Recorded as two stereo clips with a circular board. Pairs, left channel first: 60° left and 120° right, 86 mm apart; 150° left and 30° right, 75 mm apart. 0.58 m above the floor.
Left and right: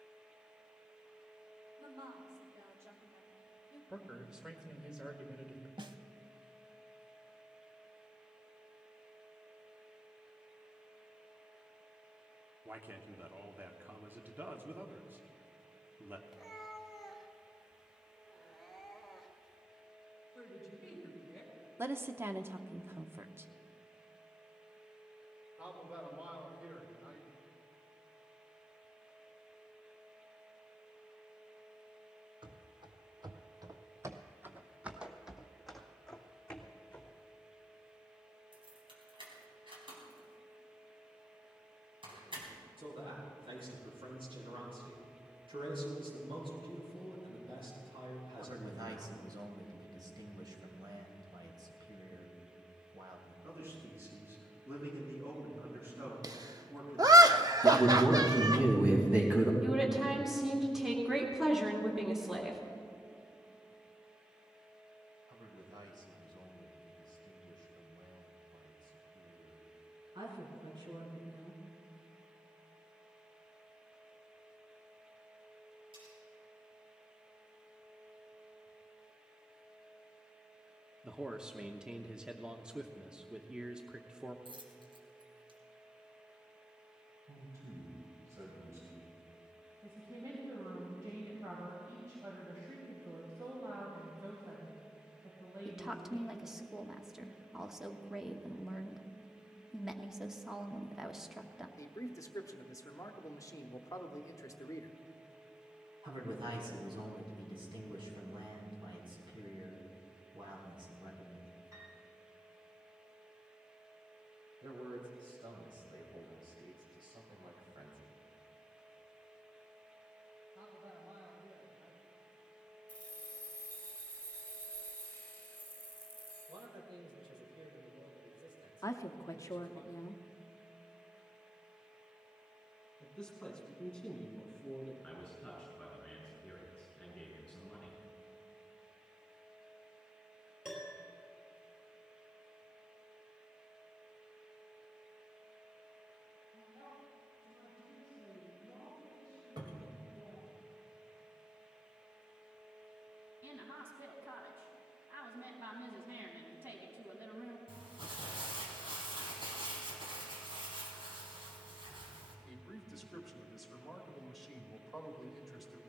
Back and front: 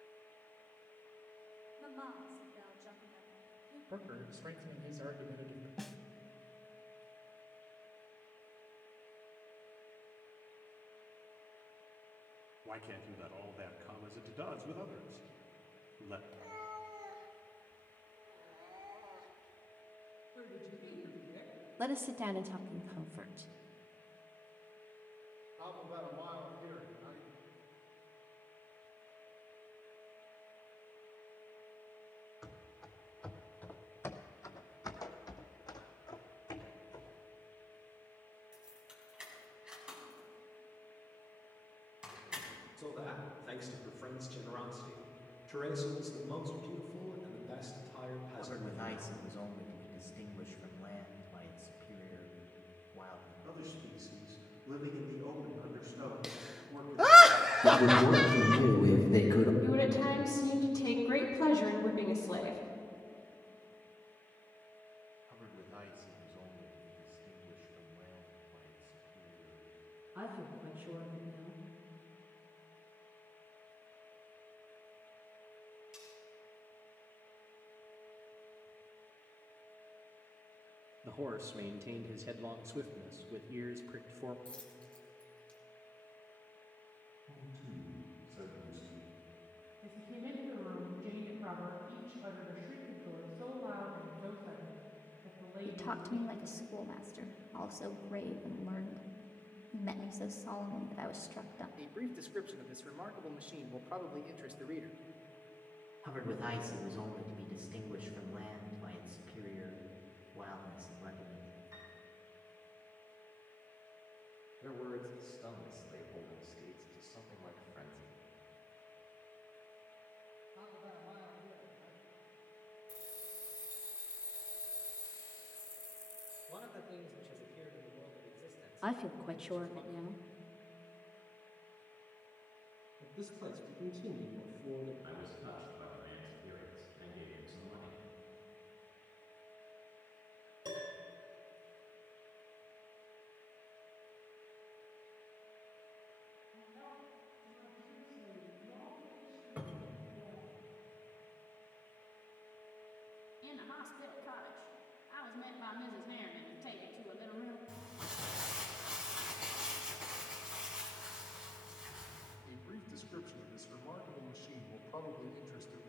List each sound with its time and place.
1.8 s a woman speaking: 100° right, 2 m; by 3.8 s 40° right, 2.5 m
3.9 s a man speaking: 40° right, 1.7 m
5.8 s a snare drum: 125° right, 0.6 m
12.7 s a man speaking: 65° right, 1.0 m
16.3 s a cat meowing: 30° right, 1.2 m
20.3 s a woman speaking: 155° left, 3.5 m
21.8 s a woman speaking: 75° right, 0.7 m
25.6 s a man speaking: 45° right, 2.5 m
32.4 s running footsteps: 115° right, 1.2 m; by 37.1 s 135° left, 1.9 m
38.5 s keys jangling: 110° right, 3.5 m
42.8 s a man speaking: 120° right, 7 m
48.4 s a man speaking: 160° right, 2.5 m
53.4 s a man speaking: 55° right, 5.5 m
56.2 s laughter: 110° right, 0.8 m
57.6 s a man speaking: 170° left, 3.5 m
59.6 s a woman speaking: 155° left, 1.9 m
65.3 s a man speaking: 90° right, 3.5 m
70.2 s a woman speaking: 90° right, 5.5 m
75.9 s cutlery clinking: 110° right, 7.5 m
81.0 s a man speaking: 45° right, 0.8 m
84.5 s a dropped coin: 135° right, 2 m
87.3 s a man speaking: 70° right, 3 m
89.8 s a woman speaking: 70° right, 3 m
95.7 s a woman speaking: 160° left, 1.0 m
101.8 s a man speaking: 35° left, 1.0 m
106.0 s a man speaking: 100° right, 4.5 m
111.7 s a piano: 70° right, 5.5 m
114.6 s a man speaking: 135° right, 3.5 m
120.5 s a man speaking: 55° right, 2.5 m
122.9 s keys jangling: 130° left, 1.6 m
126.5 s a man speaking: 110° right, 2.5 m
128.8 s a woman speaking: 50° left, 0.7 m
133.0 s a man speaking: 20° right, 5.5 m
135.0 s a man speaking: 25° right, 6 m
140.7 s a piano: 30° right, 5.5 m
146.5 s a woman speaking: 90° right, 6 m
149.6 s a cupboard door: 95° right, 2 m
153.4 s a woman speaking: 175° left, 4 m
157.7 s crumpling: 105° right, 3.5 m
162.4 s a man speaking: 150° left, 2 m